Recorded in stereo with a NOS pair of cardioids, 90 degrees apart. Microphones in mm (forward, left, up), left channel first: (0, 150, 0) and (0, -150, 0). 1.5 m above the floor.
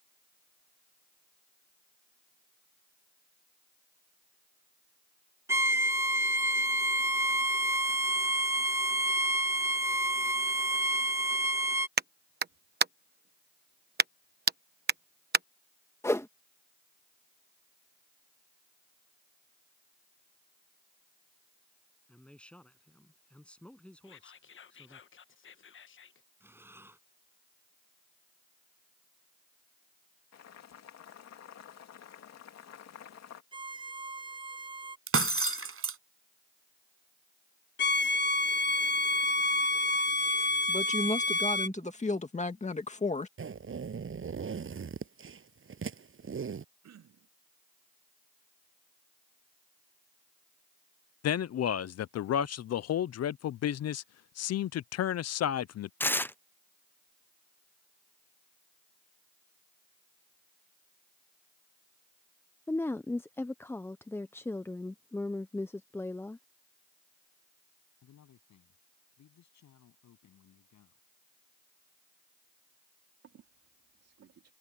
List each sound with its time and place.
5.5 s a violin: 10° right
12.0 s a clap: 35° right
16.0 s a whoosh: 10° left
22.1 s a man speaking: 5° left
24.0 s whispering: 40° left
26.4 s breathing: 10° right
30.3 s boiling: 60° left
33.5 s a violin: 15° right
35.1 s breaking glass: 50° right
37.8 s a violin: 40° left
40.7 s a woman speaking: 25° left
43.4 s a zipper: 45° right
46.8 s throat clearing: 60° right
51.2 s a man speaking: 55° left
56.0 s tearing paper: 5° left
62.7 s a woman speaking: 10° left
68.0 s a man speaking: 65° left
73.2 s a squeak: 55° right